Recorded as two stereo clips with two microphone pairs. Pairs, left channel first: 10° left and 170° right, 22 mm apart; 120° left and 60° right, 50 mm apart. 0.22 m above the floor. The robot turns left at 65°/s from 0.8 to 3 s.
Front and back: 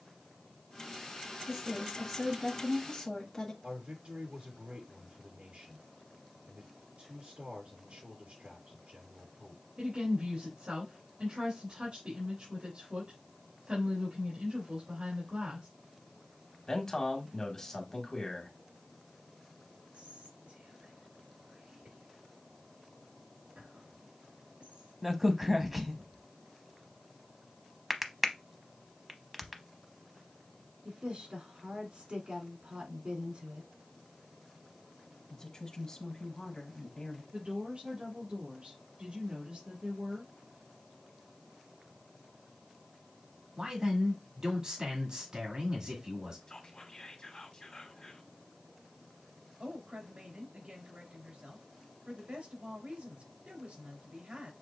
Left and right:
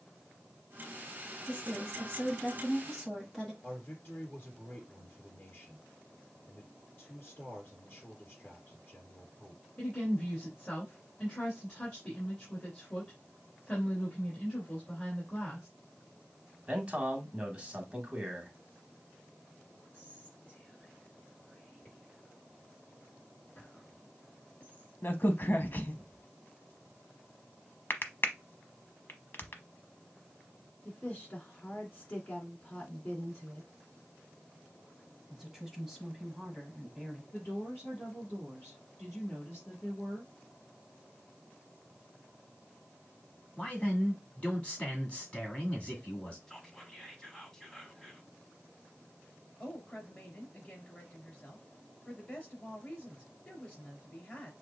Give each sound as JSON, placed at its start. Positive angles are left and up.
{"t": 1.5, "sound": "a woman speaking", "azimuth_deg": 135, "distance_m": 1.5}
{"t": 3.6, "sound": "a man speaking", "azimuth_deg": 165, "distance_m": 5.0}
{"t": 9.8, "sound": "a woman speaking", "azimuth_deg": 180, "distance_m": 2.5}
{"t": 16.7, "sound": "a man speaking", "azimuth_deg": -20, "distance_m": 1.6}
{"t": 19.9, "sound": "whispering", "azimuth_deg": 180, "distance_m": 5.0}
{"t": 25.0, "sound": "a crack", "azimuth_deg": 115, "distance_m": 0.8}
{"t": 30.9, "sound": "a woman speaking", "azimuth_deg": 175, "distance_m": 2.5}
{"t": 35.3, "sound": "a woman speaking", "azimuth_deg": 15, "distance_m": 1.1}
{"t": 37.3, "sound": "a woman speaking", "azimuth_deg": 160, "distance_m": 3.5}
{"t": 43.6, "sound": "a man speaking", "azimuth_deg": 170, "distance_m": 1.9}
{"t": 46.5, "sound": "whispering", "azimuth_deg": 45, "distance_m": 1.5}
{"t": 49.6, "sound": "a woman speaking", "azimuth_deg": 180, "distance_m": 3.5}